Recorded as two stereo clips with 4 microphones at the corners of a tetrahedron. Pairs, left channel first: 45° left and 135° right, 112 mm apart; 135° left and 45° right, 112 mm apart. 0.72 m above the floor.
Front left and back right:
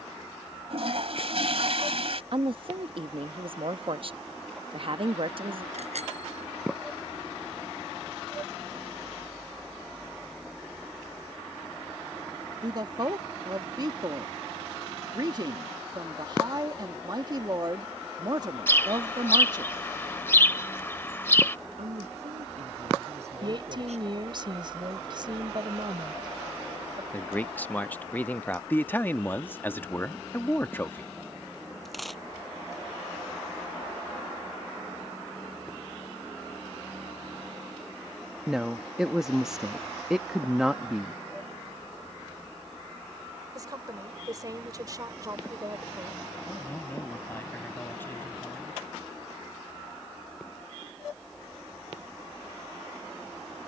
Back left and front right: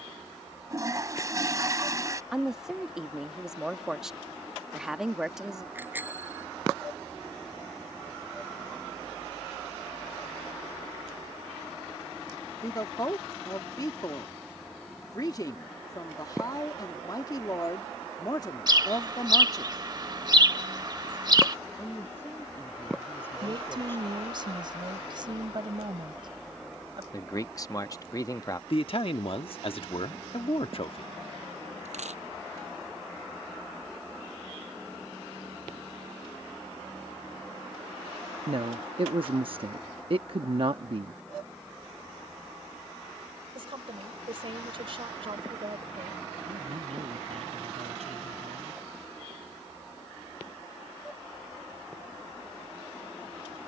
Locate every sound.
0.7 s a toilet flushing: 105° right
2.3 s a woman speaking: 130° right
5.8 s a bicycle bell: 115° right
12.6 s a woman speaking: straight behind
18.7 s a bird: 15° right
21.8 s a woman speaking: 155° right
23.4 s a woman speaking: 90° right
27.1 s a man speaking: 110° left
28.7 s a man speaking: 115° left
31.9 s a dropped coin: 45° right
38.5 s a woman speaking: 50° right
43.5 s a woman speaking: 80° right
46.4 s a man speaking: 25° right